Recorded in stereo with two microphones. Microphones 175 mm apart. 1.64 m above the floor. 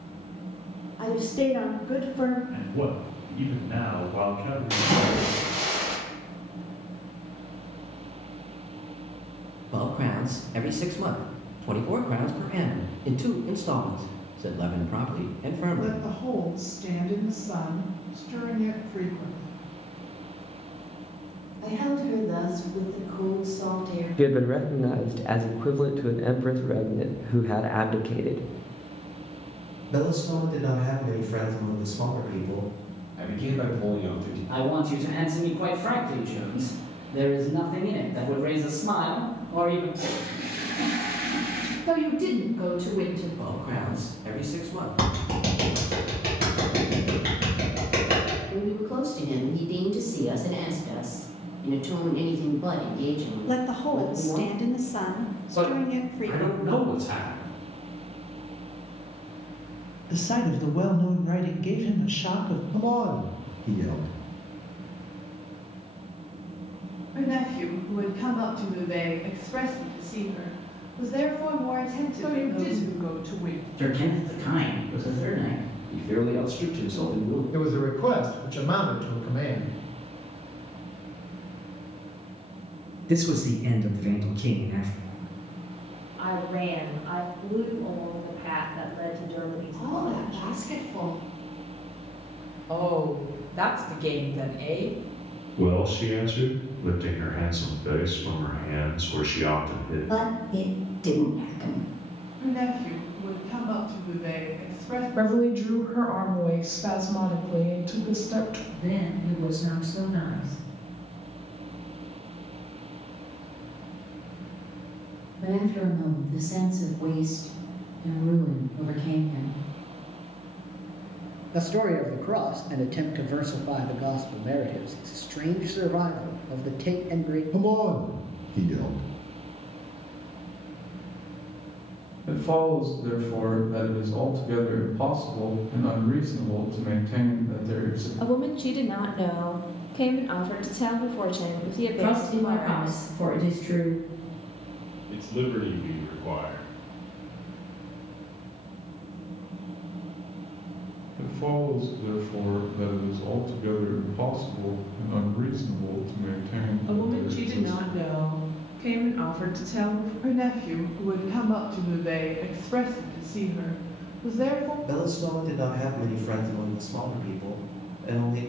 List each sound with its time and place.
1.0 s a woman speaking: 30° left (ahead or behind), 1.0 m
2.5 s a man speaking: 80° right, 2 m
4.7 s a splash: 35° right (ahead or behind), 1.7 m
9.7 s a man speaking: 45° right (ahead or behind), 0.7 m
15.8 s a woman speaking: 40° right (ahead or behind), 2 m
21.6 s a woman speaking: 85° right, 2.5 m
24.2 s a man speaking: 5° left (ahead or behind), 0.5 m
29.9 s a man speaking: 70° right (ahead or behind), 1.8 m
33.2 s a man speaking: 35° right (ahead or behind), 1.4 m
34.5 s a man speaking: 55° right (ahead or behind), 1.2 m
40.0 s a toilet flushing: 60° right (ahead or behind), 0.9 m
41.9 s a woman speaking: 55° right (ahead or behind), 0.8 m
43.4 s a man speaking: 35° right (ahead or behind), 1.5 m
45.0 s a clap: 60° right (ahead or behind), 1.7 m
48.5 s a woman speaking: 15° right (ahead or behind), 1.4 m
53.5 s a woman speaking: 40° left (ahead or behind), 0.7 m
55.5 s a man speaking: 70° right (ahead or behind), 2.5 m
60.1 s a woman speaking: 45° left (ahead or behind), 0.7 m
62.7 s a man speaking: 55° right (ahead or behind), 0.9 m
67.2 s a woman speaking: 5° left (ahead or behind), 2 m
72.2 s a woman speaking: 10° left (ahead or behind), 0.5 m
73.8 s a man speaking: 20° right (ahead or behind), 2.5 m
75.9 s a man speaking: centre (ahead or behind), 1.4 m
77.5 s a man speaking: 20° left (ahead or behind), 1.3 m
83.1 s a man speaking: 80° right, 1.0 m
86.2 s a woman speaking: 75° right (ahead or behind), 2.0 m
89.7 s a woman speaking: 15° right (ahead or behind), 2.5 m
92.7 s a woman speaking: 20° right (ahead or behind), 1.0 m
95.6 s a man speaking: 85° right, 1.9 m
100.1 s a woman speaking: 20° left (ahead or behind), 1.7 m
102.4 s a woman speaking: 15° right (ahead or behind), 2 m
105.2 s a woman speaking: 10° right (ahead or behind), 1.3 m
108.7 s a woman speaking: 50° right (ahead or behind), 1.4 m
115.4 s a woman speaking: 50° right (ahead or behind), 2.5 m
121.5 s a man speaking: 55° right (ahead or behind), 0.6 m
127.5 s a man speaking: 55° right (ahead or behind), 0.6 m
132.3 s a man speaking: 15° right (ahead or behind), 2.5 m
138.2 s a woman speaking: 30° left (ahead or behind), 0.6 m
142.0 s a woman speaking: 45° right (ahead or behind), 1.5 m
145.1 s a man speaking: 50° right (ahead or behind), 2 m
151.2 s a man speaking: 55° right (ahead or behind), 0.9 m
156.8 s a woman speaking: 70° right (ahead or behind), 1.0 m
160.2 s a woman speaking: 5° right (ahead or behind), 0.6 m
164.8 s a man speaking: 50° right (ahead or behind), 1.1 m